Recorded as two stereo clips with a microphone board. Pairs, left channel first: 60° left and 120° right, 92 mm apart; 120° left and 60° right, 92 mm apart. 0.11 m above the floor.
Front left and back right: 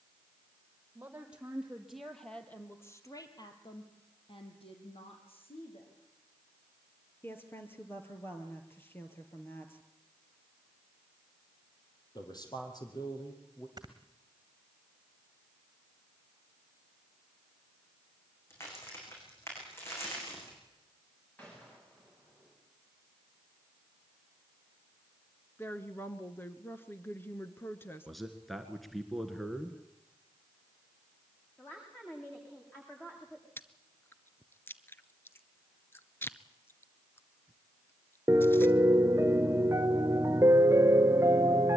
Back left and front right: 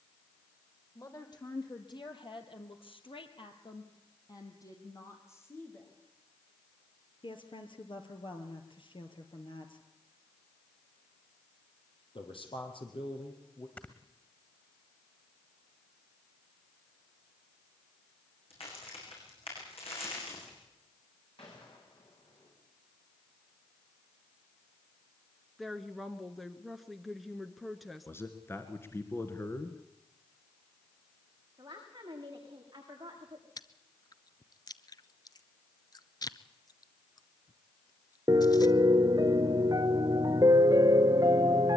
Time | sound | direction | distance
0.9 | a woman speaking | 170° left | 4 m
7.2 | a woman speaking | 125° left | 2.5 m
12.2 | a man speaking | 105° left | 4.5 m
13.8 | snoring | 170° right | 2 m
18.5 | a crack | 125° left | 8.5 m
21.4 | a gunshot | 135° left | 8 m
25.6 | a woman speaking | 30° left | 1.2 m
28.1 | a man speaking | 150° left | 1.6 m
31.6 | a woman speaking | 10° right | 8 m
33.6 | chewing | 115° left | 0.8 m
38.3 | a piano | 75° right | 0.8 m